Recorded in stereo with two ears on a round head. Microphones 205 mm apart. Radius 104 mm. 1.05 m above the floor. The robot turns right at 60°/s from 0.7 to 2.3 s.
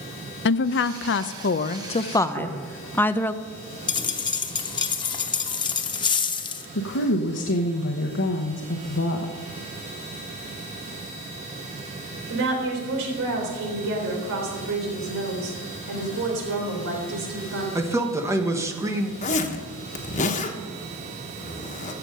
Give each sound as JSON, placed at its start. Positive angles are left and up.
{"t": 0.5, "sound": "a woman speaking", "azimuth_deg": 75, "distance_m": 0.5}
{"t": 2.3, "sound": "knocking", "side_deg": -70, "distance_m": 6.0}
{"t": 3.9, "sound": "a dropped coin", "side_deg": 20, "distance_m": 0.6}
{"t": 6.8, "sound": "a woman speaking", "side_deg": 60, "distance_m": 1.0}
{"t": 12.3, "sound": "a woman speaking", "side_deg": -65, "distance_m": 4.0}
{"t": 17.8, "sound": "a man speaking", "side_deg": -15, "distance_m": 1.4}
{"t": 19.2, "sound": "a zipper", "side_deg": 30, "distance_m": 1.1}